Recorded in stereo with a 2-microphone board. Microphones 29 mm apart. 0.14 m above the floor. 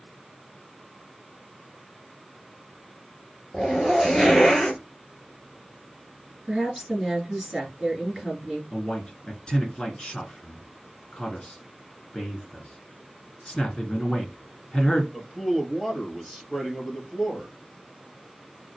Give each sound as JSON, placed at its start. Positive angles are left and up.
{"t": 3.5, "sound": "a zipper", "side_deg": 20, "distance_m": 1.0}
{"t": 6.5, "sound": "a woman speaking", "side_deg": -15, "distance_m": 2.5}
{"t": 8.7, "sound": "a man speaking", "side_deg": 30, "distance_m": 1.9}
{"t": 15.1, "sound": "a man speaking", "side_deg": 0, "distance_m": 3.0}